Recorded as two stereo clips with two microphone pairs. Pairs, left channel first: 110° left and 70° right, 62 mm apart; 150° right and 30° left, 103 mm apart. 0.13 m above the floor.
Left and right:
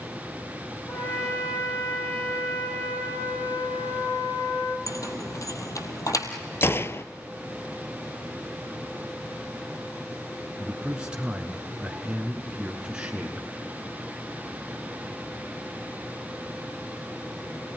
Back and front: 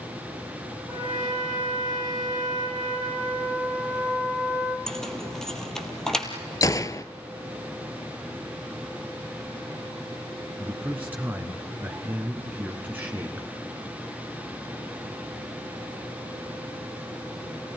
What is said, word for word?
For the first time, a hand appeared to shape.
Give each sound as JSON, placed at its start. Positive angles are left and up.
{"t": 0.9, "sound": "a trumpet", "azimuth_deg": 85, "distance_m": 3.0}
{"t": 4.9, "sound": "keys jangling", "azimuth_deg": 125, "distance_m": 2.0}
{"t": 6.6, "sound": "a gunshot", "azimuth_deg": 155, "distance_m": 0.6}
{"t": 10.6, "sound": "a man speaking", "azimuth_deg": -15, "distance_m": 1.5}